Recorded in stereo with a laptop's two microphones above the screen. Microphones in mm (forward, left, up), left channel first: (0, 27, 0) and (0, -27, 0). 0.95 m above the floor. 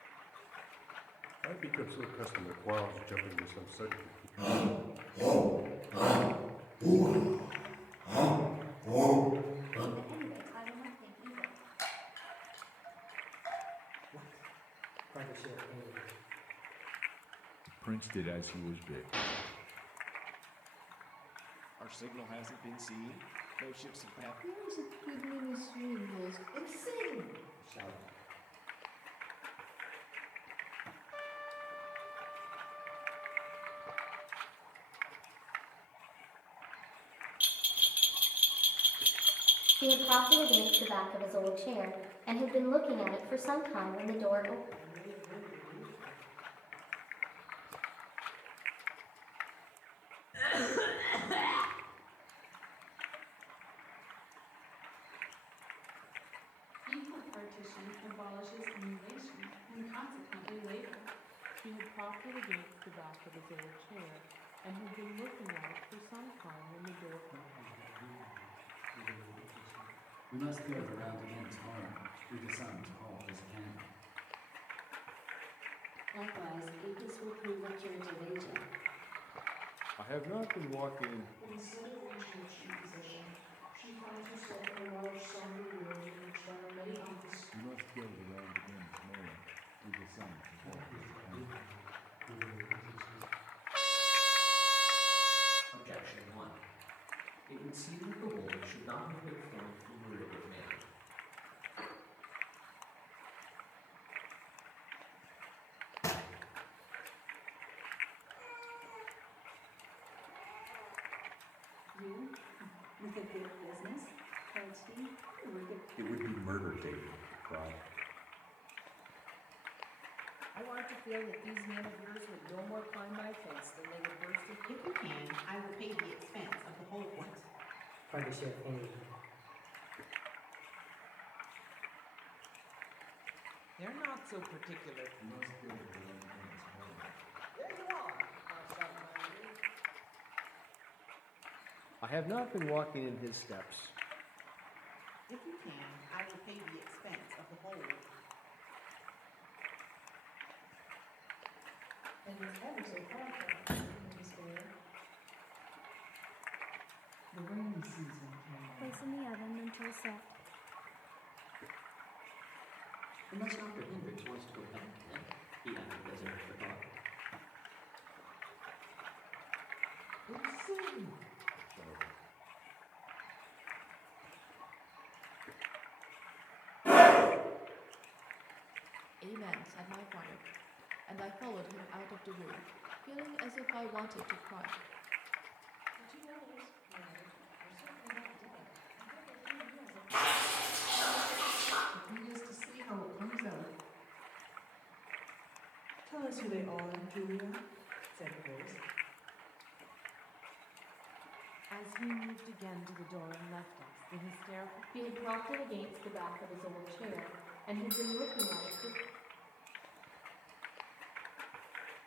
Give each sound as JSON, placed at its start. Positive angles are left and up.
{"t": 1.4, "sound": "a man speaking", "side_deg": 50, "distance_m": 1.2}
{"t": 4.4, "sound": "a shout", "side_deg": 75, "distance_m": 4.5}
{"t": 9.9, "sound": "a woman speaking", "side_deg": -50, "distance_m": 1.7}
{"t": 11.8, "sound": "a chime", "side_deg": 70, "distance_m": 2.5}
{"t": 14.1, "sound": "a man speaking", "side_deg": -55, "distance_m": 1.6}
{"t": 17.7, "sound": "a man speaking", "side_deg": 40, "distance_m": 0.6}
{"t": 19.1, "sound": "an explosion", "side_deg": 25, "distance_m": 0.7}
{"t": 21.8, "sound": "a man speaking", "side_deg": 10, "distance_m": 1.0}
{"t": 24.4, "sound": "a woman speaking", "side_deg": -20, "distance_m": 1.7}
{"t": 26.5, "sound": "a man speaking", "side_deg": 10, "distance_m": 2.5}
{"t": 31.1, "sound": "a trumpet", "side_deg": 0, "distance_m": 0.5}
{"t": 37.4, "sound": "a bell", "side_deg": -30, "distance_m": 1.0}
{"t": 39.8, "sound": "a woman speaking", "side_deg": 25, "distance_m": 1.8}
{"t": 44.7, "sound": "a woman speaking", "side_deg": 80, "distance_m": 4.0}
{"t": 50.3, "sound": "a cough", "side_deg": 45, "distance_m": 0.8}
{"t": 56.9, "sound": "a woman speaking", "side_deg": 25, "distance_m": 4.0}
{"t": 61.6, "sound": "a woman speaking", "side_deg": -25, "distance_m": 0.8}
{"t": 67.3, "sound": "a man speaking", "side_deg": 40, "distance_m": 4.5}
{"t": 70.3, "sound": "a man speaking", "side_deg": -20, "distance_m": 1.9}
{"t": 76.1, "sound": "a woman speaking", "side_deg": -10, "distance_m": 2.5}
{"t": 80.0, "sound": "a man speaking", "side_deg": 45, "distance_m": 0.6}
{"t": 81.4, "sound": "a woman speaking", "side_deg": 75, "distance_m": 3.5}
{"t": 87.5, "sound": "a man speaking", "side_deg": -35, "distance_m": 0.6}
{"t": 90.6, "sound": "a man speaking", "side_deg": 65, "distance_m": 6.0}
{"t": 93.7, "sound": "a trumpet", "side_deg": -15, "distance_m": 0.6}
{"t": 95.7, "sound": "a man speaking", "side_deg": 55, "distance_m": 4.5}
{"t": 101.8, "sound": "a piano", "side_deg": 75, "distance_m": 2.5}
{"t": 106.0, "sound": "knocking", "side_deg": 70, "distance_m": 0.7}
{"t": 108.2, "sound": "a cat meowing", "side_deg": 55, "distance_m": 1.9}
{"t": 111.9, "sound": "a woman speaking", "side_deg": -75, "distance_m": 1.9}
{"t": 116.0, "sound": "a man speaking", "side_deg": -65, "distance_m": 1.3}
{"t": 120.5, "sound": "a woman speaking", "side_deg": 40, "distance_m": 1.4}
{"t": 124.7, "sound": "a woman speaking", "side_deg": 15, "distance_m": 3.5}
{"t": 127.2, "sound": "a man speaking", "side_deg": -80, "distance_m": 1.9}
{"t": 133.8, "sound": "a woman speaking", "side_deg": 5, "distance_m": 0.7}
{"t": 135.2, "sound": "a man speaking", "side_deg": 55, "distance_m": 4.5}
{"t": 137.6, "sound": "a man speaking", "side_deg": 60, "distance_m": 4.0}
{"t": 142.0, "sound": "a man speaking", "side_deg": 40, "distance_m": 0.6}
{"t": 145.3, "sound": "a woman speaking", "side_deg": 65, "distance_m": 1.3}
{"t": 152.2, "sound": "a woman speaking", "side_deg": 75, "distance_m": 3.0}
{"t": 153.7, "sound": "a door slam", "side_deg": 30, "distance_m": 0.5}
{"t": 157.3, "sound": "a woman speaking", "side_deg": 65, "distance_m": 1.0}
{"t": 158.8, "sound": "a woman speaking", "side_deg": 40, "distance_m": 0.6}
{"t": 163.3, "sound": "a man speaking", "side_deg": -10, "distance_m": 2.0}
{"t": 170.3, "sound": "a man speaking", "side_deg": -40, "distance_m": 1.2}
{"t": 176.8, "sound": "a scream", "side_deg": 35, "distance_m": 1.9}
{"t": 179.2, "sound": "a woman speaking", "side_deg": -5, "distance_m": 0.8}
{"t": 186.0, "sound": "a woman speaking", "side_deg": 25, "distance_m": 3.0}
{"t": 190.1, "sound": "dripping", "side_deg": 35, "distance_m": 4.5}
{"t": 191.9, "sound": "a woman speaking", "side_deg": -10, "distance_m": 2.5}
{"t": 196.1, "sound": "a woman speaking", "side_deg": 25, "distance_m": 3.0}
{"t": 201.7, "sound": "a woman speaking", "side_deg": 25, "distance_m": 0.8}
{"t": 204.9, "sound": "a woman speaking", "side_deg": 20, "distance_m": 2.5}
{"t": 207.9, "sound": "a doorbell", "side_deg": 25, "distance_m": 1.1}